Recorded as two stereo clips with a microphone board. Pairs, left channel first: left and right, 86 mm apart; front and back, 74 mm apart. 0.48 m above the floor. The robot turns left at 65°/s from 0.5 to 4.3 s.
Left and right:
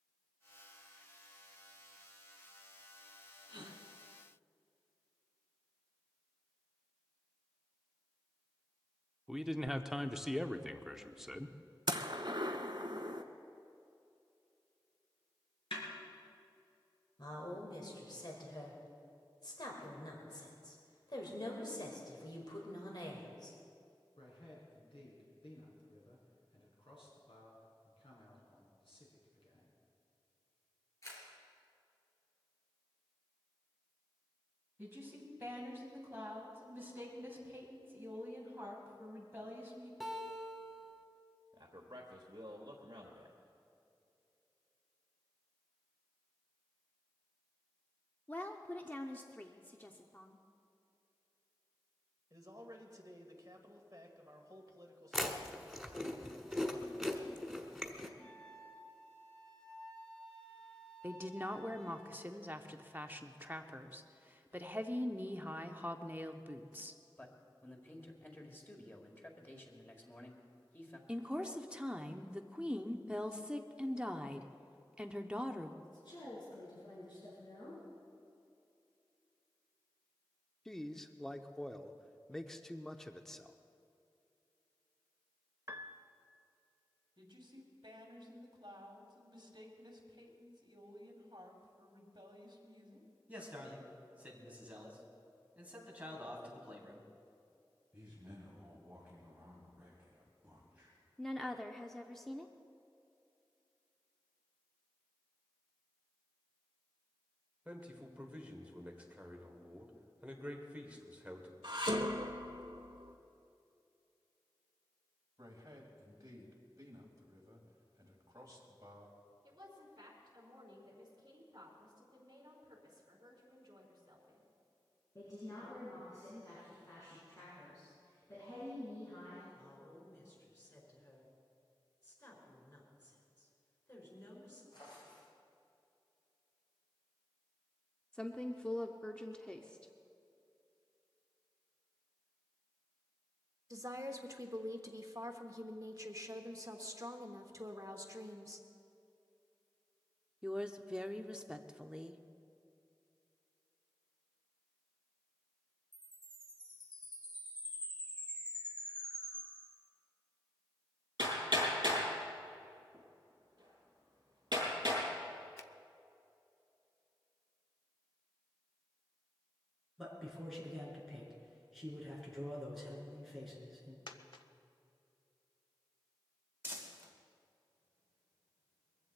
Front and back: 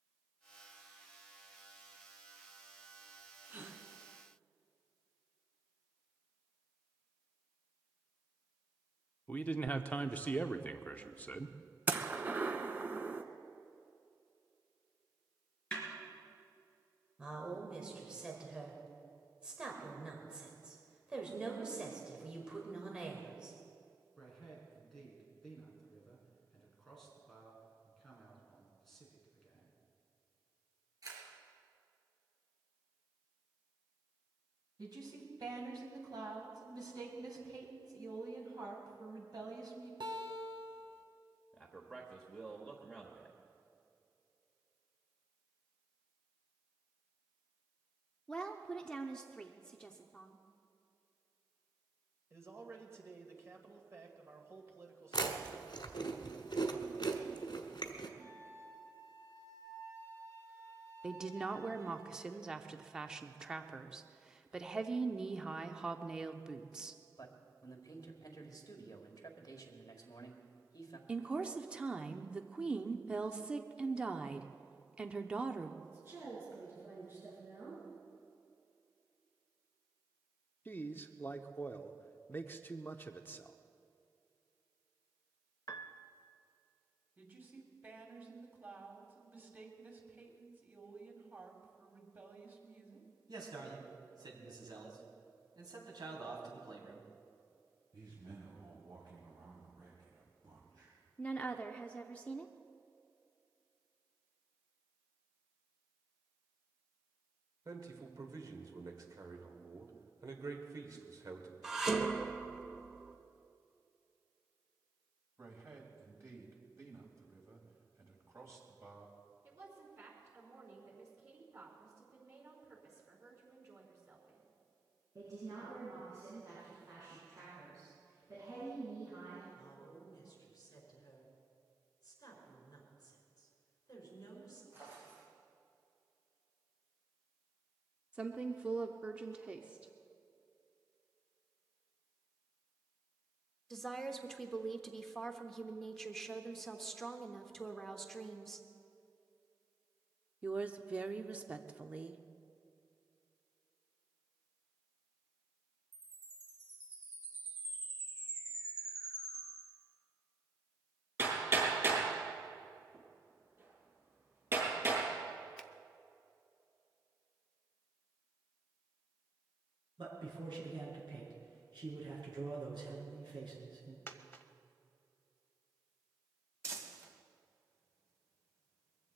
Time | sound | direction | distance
3.5 | a gasp | 115° right | 1.6 m
9.3 | a man speaking | 15° right | 0.7 m
11.9 | a gunshot | 115° right | 1.0 m
15.7 | a snare drum | 75° left | 4.5 m
17.2 | a woman speaking | 105° left | 2 m
24.2 | a man speaking | 85° left | 5.5 m
31.0 | a camera shutter | 140° left | 4.5 m
34.8 | a woman speaking | 155° right | 3.5 m
40.0 | a guitar | straight behind | 1.5 m
41.5 | a man speaking | 95° right | 1.3 m
48.3 | a woman speaking | 60° left | 0.7 m
52.3 | a man speaking | 135° right | 2 m
55.1 | chewing | straight ahead | 1.4 m
58.2 | a flute | 160° left | 1.9 m
61.0 | a woman speaking | 115° right | 0.8 m
67.2 | a man speaking | 25° left | 2.0 m
71.1 | a woman speaking | 145° right | 0.8 m
75.8 | a woman speaking | 120° left | 6 m
80.7 | a man speaking | 10° left | 0.7 m
85.7 | a piano | 40° right | 0.8 m
87.2 | a woman speaking | 115° right | 2.5 m
93.3 | a man speaking | 165° right | 3 m
97.9 | a man speaking | 160° right | 3 m
101.2 | a woman speaking | 10° left | 0.7 m
107.7 | a man speaking | 160° right | 2.0 m
111.6 | dishes clattering | 95° right | 1.2 m
115.4 | a man speaking | 135° right | 3 m
119.4 | a woman speaking | 130° right | 5 m
125.2 | a woman speaking | 140° left | 6.5 m
129.6 | a woman speaking | 40° left | 5 m
134.7 | a drawer | 120° left | 7.5 m
138.1 | a woman speaking | 145° left | 0.7 m
143.7 | a woman speaking | 85° right | 1.2 m
150.4 | a woman speaking | 150° right | 0.7 m
155.9 | a chime | 55° left | 6 m
161.2 | hammering | 125° right | 6.5 m
165.6 | a finger snap | 70° left | 0.6 m
170.0 | a man speaking | straight behind | 5.5 m
174.1 | a dropped coin | 60° left | 0.7 m
176.6 | crumpling | 145° right | 2 m